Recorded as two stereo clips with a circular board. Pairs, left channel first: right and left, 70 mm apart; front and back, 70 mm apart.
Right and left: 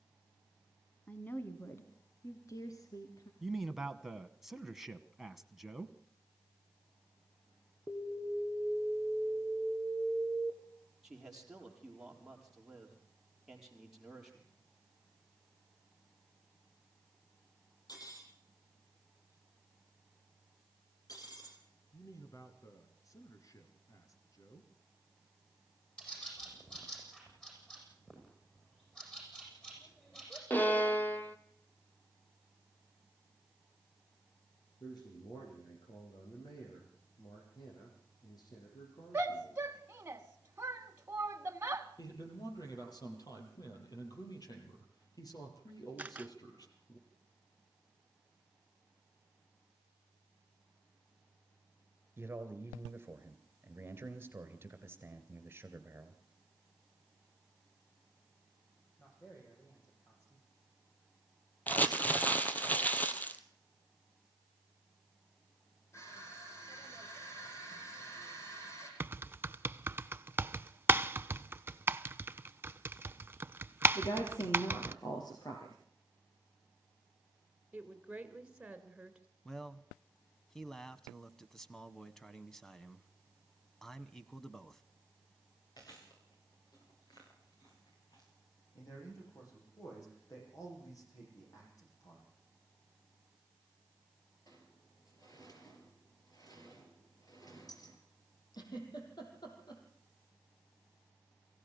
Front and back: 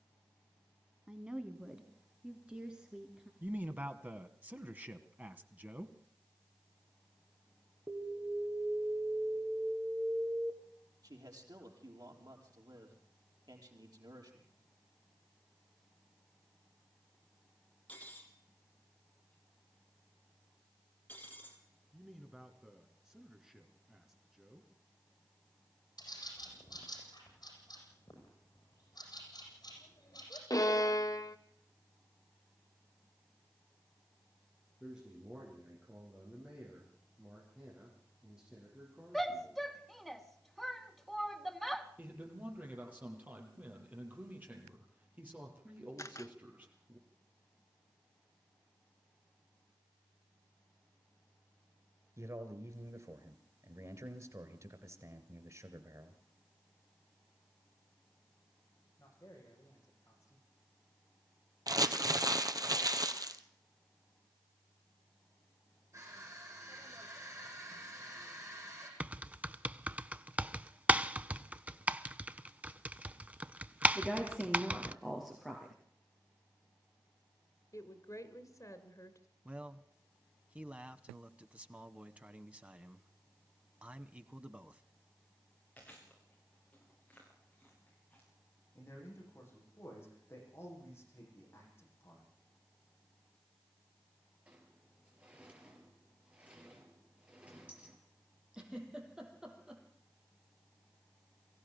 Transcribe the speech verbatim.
I know you would. You dear sweet... You mean about the senatorship? Asked Joe. She has still a few long months to live, and she needs nourishment. You mean about the senatorship? Asked Joe. Thursday morning, I called on the mayor, Mark Hanna, and Senator Garfield. Mister Penis, turn toward the mouth! He had been wondering about some time when, in a gloomy chamber, he saw three old sisters. He had all the evening before him, and re-entering the store, he took up his stand near the sugar barrel. Not very early, answered Constance. The guide seemed not at all surprised. It would greatly sadden her to... Well, he laughed and looked at the small boy trotting beside him. I'm equal to both. In their intercourse with boys, they always take the active part.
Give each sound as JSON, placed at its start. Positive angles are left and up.
{"t": 1.1, "sound": "a woman speaking", "azimuth_deg": -120, "distance_m": 1.2}
{"t": 3.4, "sound": "a man speaking", "azimuth_deg": 170, "distance_m": 1.0}
{"t": 7.9, "sound": "an alarm", "azimuth_deg": -155, "distance_m": 1.3}
{"t": 11.0, "sound": "a man speaking", "azimuth_deg": 175, "distance_m": 5.0}
{"t": 17.9, "sound": "cutlery clinking", "azimuth_deg": -65, "distance_m": 4.0}
{"t": 21.9, "sound": "a man speaking", "azimuth_deg": -95, "distance_m": 2.5}
{"t": 26.0, "sound": "a bird", "azimuth_deg": -15, "distance_m": 8.0}
{"t": 30.5, "sound": "a violin", "azimuth_deg": -25, "distance_m": 1.1}
{"t": 34.8, "sound": "a man speaking", "azimuth_deg": -100, "distance_m": 6.0}
{"t": 39.1, "sound": "a shout", "azimuth_deg": 90, "distance_m": 1.3}
{"t": 42.0, "sound": "a man speaking", "azimuth_deg": -115, "distance_m": 5.5}
{"t": 46.0, "sound": "a camera shutter", "azimuth_deg": 25, "distance_m": 0.8}
{"t": 52.2, "sound": "a man speaking", "azimuth_deg": 145, "distance_m": 2.5}
{"t": 59.0, "sound": "a man speaking", "azimuth_deg": -45, "distance_m": 7.5}
{"t": 61.7, "sound": "crumpling", "azimuth_deg": -155, "distance_m": 1.3}
{"t": 65.9, "sound": "crushing", "azimuth_deg": -135, "distance_m": 7.5}
{"t": 69.0, "sound": "typing on a keyboard", "azimuth_deg": 125, "distance_m": 0.5}
{"t": 74.0, "sound": "a woman speaking", "azimuth_deg": -90, "distance_m": 3.0}
{"t": 77.7, "sound": "a woman speaking", "azimuth_deg": 15, "distance_m": 2.5}
{"t": 79.5, "sound": "a man speaking", "azimuth_deg": -160, "distance_m": 1.0}
{"t": 85.8, "sound": "chewing", "azimuth_deg": -70, "distance_m": 8.5}
{"t": 88.8, "sound": "a man speaking", "azimuth_deg": -55, "distance_m": 10.0}
{"t": 94.5, "sound": "a sliding door", "azimuth_deg": -110, "distance_m": 4.5}
{"t": 98.5, "sound": "a giggle", "azimuth_deg": -100, "distance_m": 4.0}